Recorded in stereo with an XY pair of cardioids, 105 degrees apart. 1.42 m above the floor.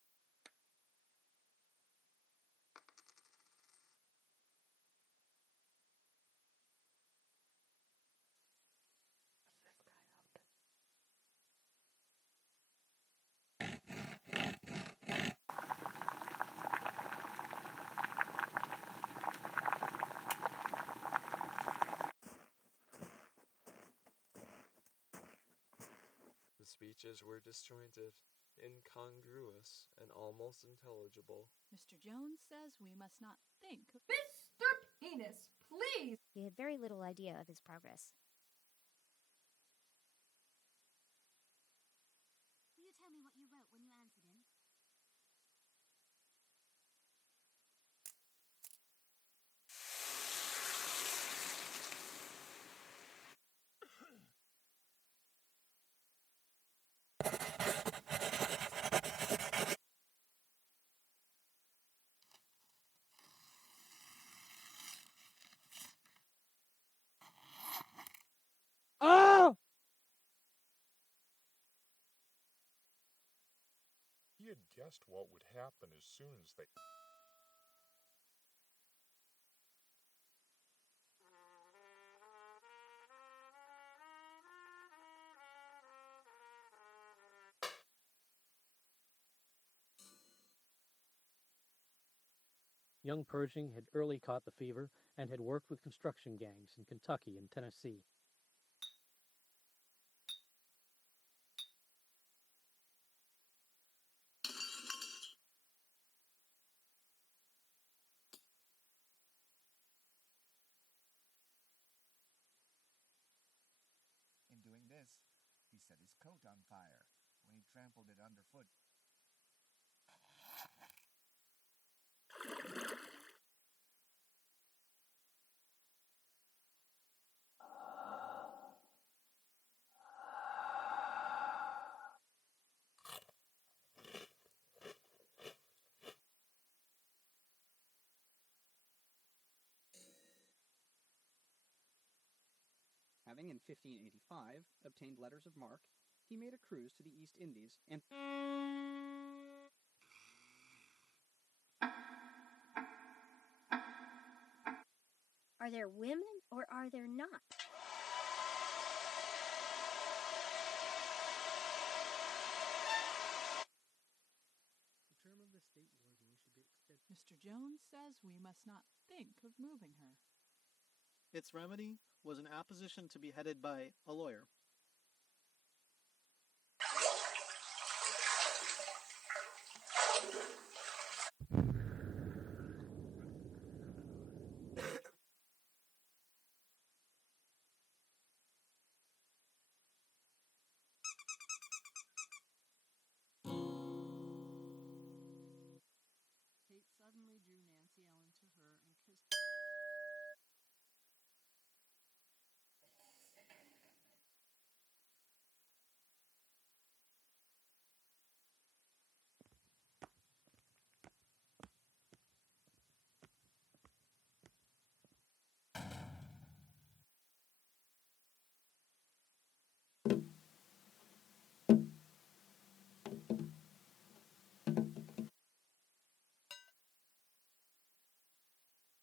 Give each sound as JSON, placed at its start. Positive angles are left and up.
{"t": 0.5, "sound": "a clap", "azimuth_deg": -15}
{"t": 2.8, "sound": "a dropped coin", "azimuth_deg": 45}
{"t": 9.5, "sound": "whispering", "azimuth_deg": -70}
{"t": 13.6, "sound": "sawing", "azimuth_deg": -10}
{"t": 15.5, "sound": "boiling", "azimuth_deg": -10}
{"t": 22.2, "sound": "footsteps", "azimuth_deg": 10}
{"t": 26.6, "sound": "a man speaking", "azimuth_deg": 65}
{"t": 31.7, "sound": "a woman speaking", "azimuth_deg": -10}
{"t": 34.1, "sound": "a shout", "azimuth_deg": -70}
{"t": 36.4, "sound": "a woman speaking", "azimuth_deg": 55}
{"t": 42.8, "sound": "a woman speaking", "azimuth_deg": 5}
{"t": 48.0, "sound": "a camera shutter", "azimuth_deg": -65}
{"t": 49.7, "sound": "frying", "azimuth_deg": 45}
{"t": 53.8, "sound": "a cough", "azimuth_deg": 45}
{"t": 57.2, "sound": "writing", "azimuth_deg": -55}
{"t": 62.2, "sound": "tearing paper", "azimuth_deg": -20}
{"t": 67.2, "sound": "a zipper", "azimuth_deg": -20}
{"t": 69.0, "sound": "a scream", "azimuth_deg": 10}
{"t": 74.4, "sound": "a man speaking", "azimuth_deg": -20}
{"t": 76.8, "sound": "a guitar", "azimuth_deg": -30}
{"t": 81.2, "sound": "a trumpet", "azimuth_deg": 65}
{"t": 87.6, "sound": "a clap", "azimuth_deg": 20}
{"t": 90.0, "sound": "a chime", "azimuth_deg": 40}
{"t": 93.0, "sound": "a man speaking", "azimuth_deg": 10}
{"t": 98.8, "sound": "a clink", "azimuth_deg": -10}
{"t": 104.4, "sound": "breaking glass", "azimuth_deg": 20}
{"t": 108.3, "sound": "breaking glass", "azimuth_deg": 45}
{"t": 114.5, "sound": "a man speaking", "azimuth_deg": -55}
{"t": 120.1, "sound": "a zipper", "azimuth_deg": -25}
{"t": 122.3, "sound": "a splash", "azimuth_deg": 5}
{"t": 127.6, "sound": "breathing", "azimuth_deg": 55}
{"t": 133.0, "sound": "chewing", "azimuth_deg": 20}
{"t": 139.9, "sound": "a chime", "azimuth_deg": 5}
{"t": 143.3, "sound": "a man speaking", "azimuth_deg": -25}
{"t": 148.1, "sound": "a violin", "azimuth_deg": 30}
{"t": 150.0, "sound": "a blender", "azimuth_deg": -40}
{"t": 151.8, "sound": "ticking", "azimuth_deg": -60}
{"t": 155.6, "sound": "a woman speaking", "azimuth_deg": 60}
{"t": 157.5, "sound": "a hair dryer", "azimuth_deg": 55}
{"t": 162.8, "sound": "a violin", "azimuth_deg": 50}
{"t": 165.1, "sound": "a man speaking", "azimuth_deg": -45}
{"t": 167.1, "sound": "a woman speaking", "azimuth_deg": -30}
{"t": 171.3, "sound": "a man speaking", "azimuth_deg": 45}
{"t": 176.8, "sound": "a splash", "azimuth_deg": -55}
{"t": 181.4, "sound": "an explosion", "azimuth_deg": -55}
{"t": 184.8, "sound": "a cough", "azimuth_deg": -50}
{"t": 191.0, "sound": "a squeak", "azimuth_deg": 40}
{"t": 193.4, "sound": "a guitar", "azimuth_deg": 20}
{"t": 196.7, "sound": "a woman speaking", "azimuth_deg": -30}
{"t": 199.3, "sound": "a clink", "azimuth_deg": -25}
{"t": 202.8, "sound": "dishes clattering", "azimuth_deg": -60}
{"t": 209.4, "sound": "footsteps", "azimuth_deg": -60}
{"t": 215.7, "sound": "a door slam", "azimuth_deg": 15}
{"t": 220.1, "sound": "tapping", "azimuth_deg": 65}
{"t": 226.5, "sound": "dishes clattering", "azimuth_deg": 45}